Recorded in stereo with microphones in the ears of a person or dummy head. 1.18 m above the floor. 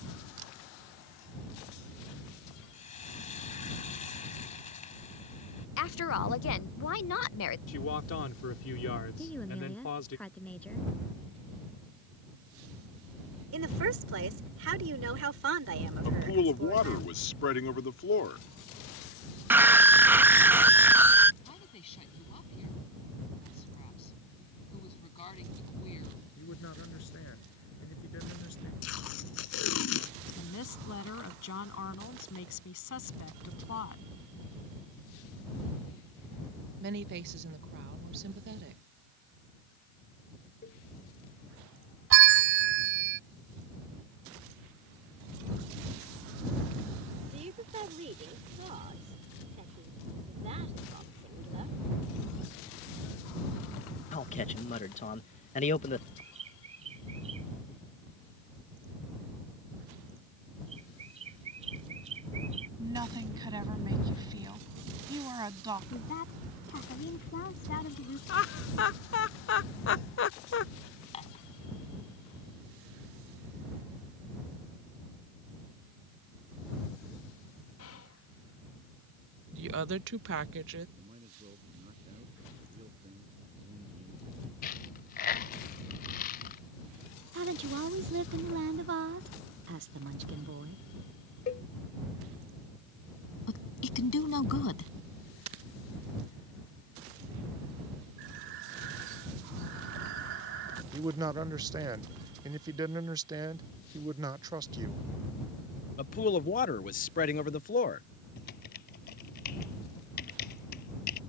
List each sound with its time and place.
0.4 s a camera shutter: 85° right
2.7 s frying: 35° left (ahead or behind)
5.8 s a woman speaking: 75° left (ahead or behind)
7.7 s a man speaking: 75° left (ahead or behind)
9.2 s a woman speaking: 10° left (ahead or behind)
13.5 s a woman speaking: 70° right (ahead or behind)
16.1 s a man speaking: 60° left (ahead or behind)
19.5 s a scream: 10° right (ahead or behind)
21.4 s a woman speaking: 35° left (ahead or behind)
26.4 s a man speaking: 70° left (ahead or behind)
28.8 s tape being pulled: 75° left (ahead or behind)
30.4 s a woman speaking: 70° left (ahead or behind)
36.8 s a woman speaking: 60° right (ahead or behind)
40.6 s a cowbell: 45° left (ahead or behind)
42.1 s a bell: 60° right (ahead or behind)
47.3 s a woman speaking: 35° right (ahead or behind)
54.1 s a man speaking: 35° left (ahead or behind)
56.2 s a bird: 35° right (ahead or behind)
62.8 s a woman speaking: 20° right (ahead or behind)
65.9 s a woman speaking: 50° left (ahead or behind)
68.3 s laughter: 55° left (ahead or behind)
71.1 s dishes clattering: 35° left (ahead or behind)
77.8 s whispering: 70° left (ahead or behind)
79.5 s a woman speaking: 70° right (ahead or behind)
81.0 s a man speaking: 30° right (ahead or behind)
84.6 s a dropped coin: 45° left (ahead or behind)
87.3 s a woman speaking: 60° right (ahead or behind)
91.5 s a cowbell: 35° left (ahead or behind)
93.5 s a woman speaking: 80° left
95.5 s snoring: 35° right (ahead or behind)
98.2 s breathing: 70° right (ahead or behind)
100.9 s a man speaking: 20° right (ahead or behind)
106.0 s a man speaking: 35° left (ahead or behind)
108.4 s typing on a keyboard: 55° left (ahead or behind)